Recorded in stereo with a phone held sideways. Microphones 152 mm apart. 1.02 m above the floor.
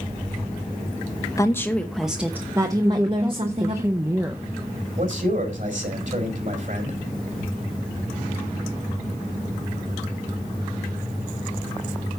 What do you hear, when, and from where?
1.4 s a woman speaking: 20° left (ahead or behind), 0.8 m; by 3.8 s 40° right (ahead or behind), 1.4 m
2.8 s a woman speaking: 15° right (ahead or behind), 1.0 m
5.0 s a man speaking: 60° right (ahead or behind), 4.5 m